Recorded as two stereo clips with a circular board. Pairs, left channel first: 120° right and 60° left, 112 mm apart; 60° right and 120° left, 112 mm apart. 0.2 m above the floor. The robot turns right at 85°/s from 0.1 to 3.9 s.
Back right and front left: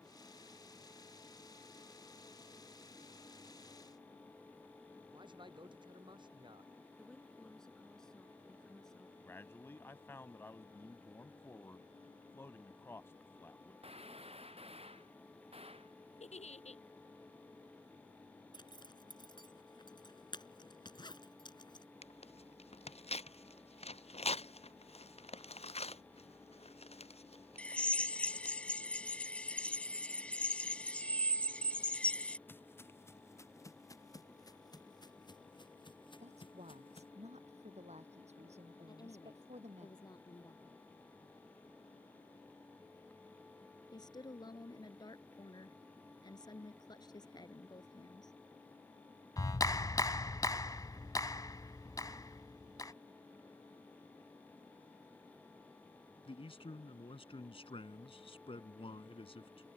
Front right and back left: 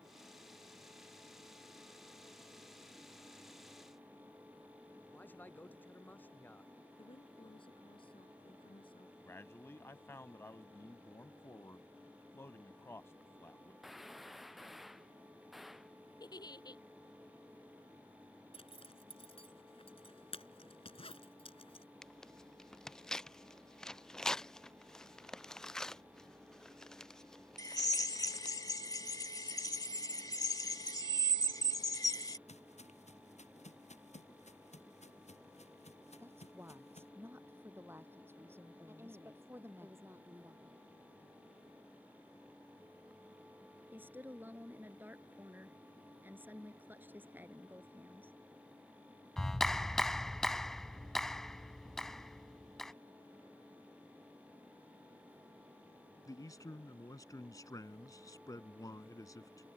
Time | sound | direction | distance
5.1 | a man speaking | 15° left | ?
7.0 | a woman speaking | 35° right | ?
9.2 | a man speaking | 85° right | ?
13.8 | a gunshot | 30° left | ?
16.2 | a giggle | 110° right | ?
18.5 | a zipper | 80° right | ?
22.0 | tearing paper | 145° right | ?
27.6 | a drill | 50° right | ?
32.5 | footsteps | 50° right | ?
36.2 | a woman speaking | 50° left | ?
38.9 | a woman speaking | 175° right | ?
43.9 | a woman speaking | 170° right | ?
49.4 | a clap | 145° right | ?
56.2 | a man speaking | 110° right | ?